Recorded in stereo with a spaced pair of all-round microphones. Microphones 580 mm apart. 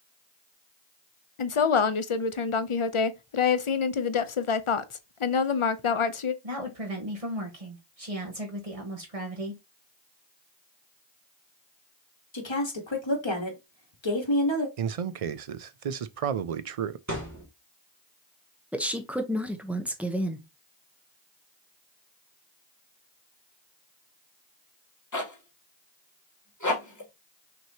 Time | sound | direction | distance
1.4 | a woman speaking | 60° left (ahead or behind) | 0.7 m
6.4 | a woman speaking | 70° right (ahead or behind) | 1.5 m
12.3 | a woman speaking | 50° left (ahead or behind) | 1.4 m
14.8 | a man speaking | 70° right (ahead or behind) | 0.6 m
17.1 | a thud | 30° right (ahead or behind) | 2.0 m
18.7 | a woman speaking | centre (ahead or behind) | 0.8 m
25.1 | a zipper | 30° left (ahead or behind) | 1.2 m